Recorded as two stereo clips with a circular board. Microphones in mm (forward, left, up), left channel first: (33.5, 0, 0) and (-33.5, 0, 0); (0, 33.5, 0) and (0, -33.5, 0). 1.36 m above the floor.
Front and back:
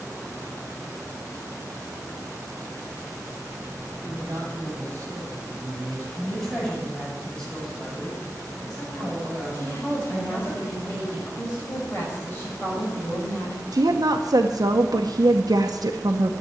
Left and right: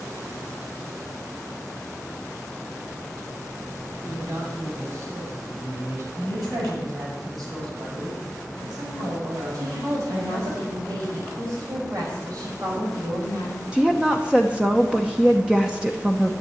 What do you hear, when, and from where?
4.0 s a man speaking: 135° right, 4 m
6.2 s a woman speaking: 80° right, 8 m
9.5 s a woman speaking: 60° right, 5.5 m
13.7 s a woman speaking: 165° right, 0.7 m